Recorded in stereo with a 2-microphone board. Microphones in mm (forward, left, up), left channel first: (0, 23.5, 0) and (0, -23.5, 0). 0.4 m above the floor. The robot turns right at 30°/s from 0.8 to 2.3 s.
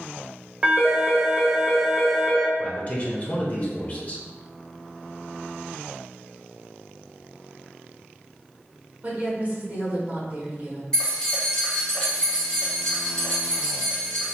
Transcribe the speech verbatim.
Gravitation is one of these forces. But yet Missus Neal did not leave him given.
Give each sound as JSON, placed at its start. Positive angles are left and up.
{"t": 0.6, "sound": "a phone ringing", "azimuth_deg": -35, "distance_m": 0.8}
{"t": 2.6, "sound": "a man speaking", "side_deg": 35, "distance_m": 1.0}
{"t": 9.0, "sound": "a woman speaking", "side_deg": -35, "distance_m": 1.2}
{"t": 10.9, "sound": "keys jangling", "side_deg": 10, "distance_m": 1.4}